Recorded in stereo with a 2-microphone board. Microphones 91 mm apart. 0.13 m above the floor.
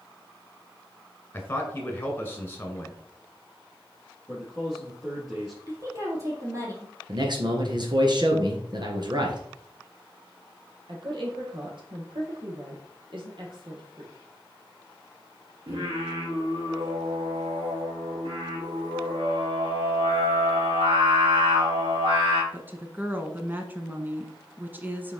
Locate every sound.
1.3 s a man speaking: 20° left (ahead or behind), 1.5 m
4.3 s a man speaking: 10° right (ahead or behind), 3 m
5.7 s a woman speaking: 35° right (ahead or behind), 4 m
7.1 s a man speaking: 55° right (ahead or behind), 2 m
10.9 s a woman speaking: 60° right (ahead or behind), 3.5 m
15.7 s singing: 70° right (ahead or behind), 3 m
22.5 s a woman speaking: 20° right (ahead or behind), 1.1 m